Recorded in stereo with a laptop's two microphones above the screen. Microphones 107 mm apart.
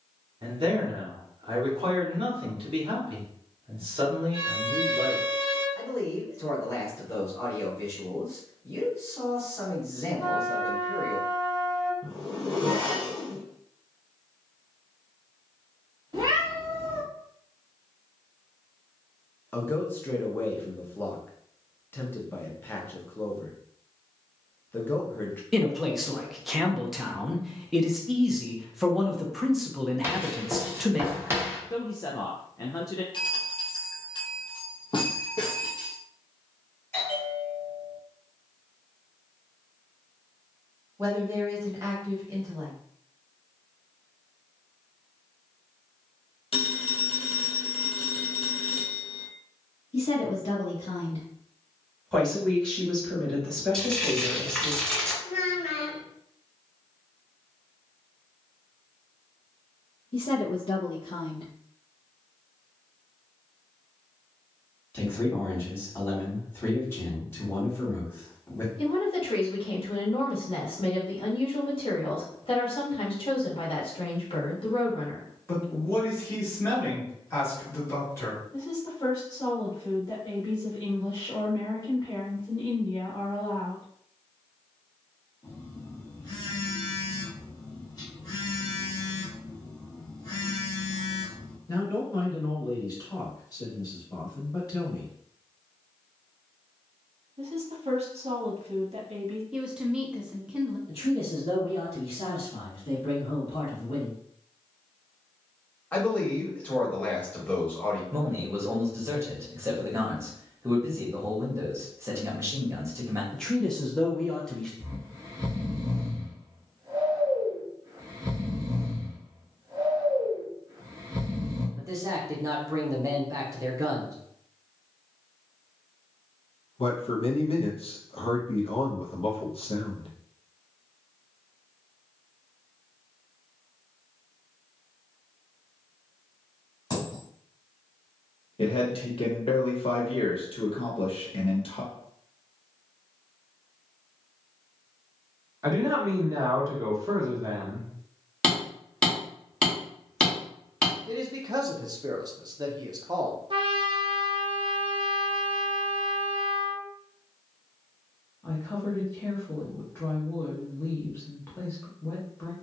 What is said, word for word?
And there now, I required nothing to be happy, and suddenly a new light. I believe toward the last of those audio visuals, you saw some examples of imperial. A goat strayed away from the flock, tempted by a patch of clover. The goat herd. In a place like Campbelltown, it is easy for one of the principal inhabitants to make. So he set off and hunted it. Whether there is an active intellect. He said it was doubly kind. Twice a week, she was permitted the special favor of sleep. He said it was doubly kind. Take three oranges, a lemon, three of gin, to one of vermouth. With In one of the trees we came to an enormous nest made of the unusual materials that are sometimes chosen by that strange bird, the roadrunner. But what is he smelling? Asked the doctor. This is the first solid food that babies of English or American parents in India are allowed. Now, don't mind an old lady's talk, said Missus Boffin, but tell me. This is the first solid food that babies... He was to meet this and kindle it. Treat us as though we ought to be satisfied if they bring home part of the winnings. I believe toward the last of those audio... Romney was almost deserted, except for the guards, who were busy at the hall windows, setting up machine guns to command... Treat us as though we ought to be... But this act did not bring the men back to their guns. But for many minutes, the heart beat on with a muffled sound. It had taken barely five years to accomplish an entire... I do not mean now to go further than... It is because of his fearlessness that he is called. I covered it carefully with dry wood and leaves and placed wet brick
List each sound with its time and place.
0.4 s a man speaking: 55° right (ahead or behind), 1.3 m
4.3 s a violin: 75° left (ahead or behind), 1.5 m
5.8 s a man speaking: 25° left (ahead or behind), 0.9 m
10.2 s a flute: 55° left (ahead or behind), 0.6 m
12.0 s a zipper: 5° left (ahead or behind), 1.7 m
16.1 s a cat meowing: 45° right (ahead or behind), 1.4 m
19.5 s a man speaking: 20° left (ahead or behind), 0.5 m
25.5 s a man speaking: centre (ahead or behind), 0.7 m
30.0 s writing: 20° right (ahead or behind), 1.0 m
31.7 s a man speaking: 35° left (ahead or behind), 0.5 m
33.1 s a bell: 50° left (ahead or behind), 0.8 m
36.9 s a bell: 20° left (ahead or behind), 1.5 m
41.0 s a woman speaking: 30° right (ahead or behind), 1.3 m
46.5 s a phone ringing: 60° left (ahead or behind), 0.5 m
49.9 s a woman speaking: 80° left, 1.5 m
52.1 s a woman speaking: 5° left (ahead or behind), 1.1 m
53.7 s frying: 5° left (ahead or behind), 1.8 m
55.2 s a child speaking: 90° left, 1.2 m
60.1 s a woman speaking: 60° left (ahead or behind), 0.6 m
64.9 s a man speaking: 20° left (ahead or behind), 1.5 m
68.8 s a woman speaking: 60° left (ahead or behind), 1.1 m
75.5 s a man speaking: 25° left (ahead or behind), 1.1 m
78.5 s a woman speaking: 35° left (ahead or behind), 0.9 m
85.4 s a phone buzzing: 40° left (ahead or behind), 1.0 m
91.7 s a man speaking: 35° left (ahead or behind), 1.0 m
97.4 s a woman speaking: 75° right (ahead or behind), 1.0 m
99.5 s a woman speaking: 10° right (ahead or behind), 0.6 m
100.9 s a man speaking: 75° left (ahead or behind), 1.3 m
105.9 s a man speaking: 15° left (ahead or behind), 1.4 m
108.1 s a man speaking: 25° right (ahead or behind), 0.8 m
113.3 s a man speaking: 5° left (ahead or behind), 0.5 m
114.8 s snoring: 30° right (ahead or behind), 0.7 m
121.8 s a man speaking: 30° right (ahead or behind), 0.6 m
126.8 s a man speaking: 65° left (ahead or behind), 0.7 m
136.9 s a dropped coin: 40° left (ahead or behind), 1.3 m
138.6 s a man speaking: 60° left (ahead or behind), 1.1 m
145.6 s a man speaking: 30° right (ahead or behind), 1.0 m
148.4 s hammering: 10° left (ahead or behind), 0.8 m
151.1 s a man speaking: 35° right (ahead or behind), 0.6 m
153.5 s a trumpet: 55° right (ahead or behind), 0.5 m
158.4 s a woman speaking: 25° left (ahead or behind), 0.7 m